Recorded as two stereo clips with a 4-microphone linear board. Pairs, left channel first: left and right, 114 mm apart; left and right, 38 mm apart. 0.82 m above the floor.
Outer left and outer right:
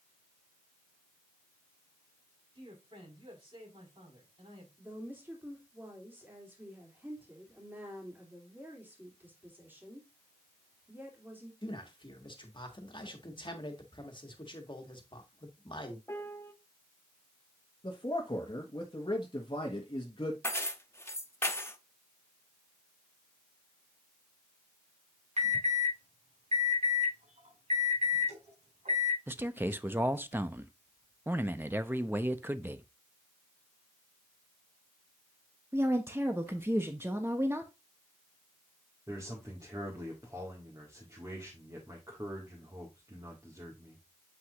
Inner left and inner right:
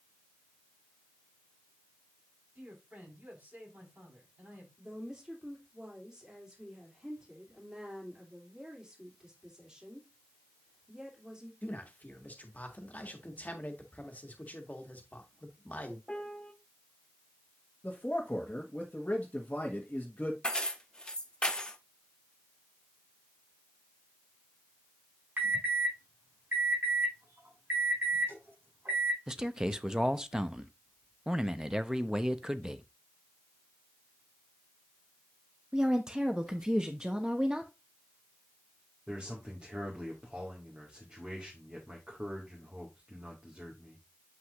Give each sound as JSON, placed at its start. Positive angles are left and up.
{"t": 2.5, "sound": "a man speaking", "side_deg": -50, "distance_m": 5.5}
{"t": 4.8, "sound": "a woman speaking", "side_deg": -15, "distance_m": 3.0}
{"t": 11.6, "sound": "a man speaking", "side_deg": 45, "distance_m": 1.6}
{"t": 16.1, "sound": "a piano", "side_deg": 25, "distance_m": 0.8}
{"t": 17.8, "sound": "a man speaking", "side_deg": 40, "distance_m": 1.3}
{"t": 20.4, "sound": "keys jangling", "side_deg": 20, "distance_m": 0.7}
{"t": 25.4, "sound": "an alarm", "side_deg": -70, "distance_m": 5.5}
{"t": 29.3, "sound": "a man speaking", "side_deg": -20, "distance_m": 0.6}
{"t": 35.7, "sound": "a woman speaking", "side_deg": -20, "distance_m": 0.9}
{"t": 39.1, "sound": "a man speaking", "side_deg": -30, "distance_m": 2.0}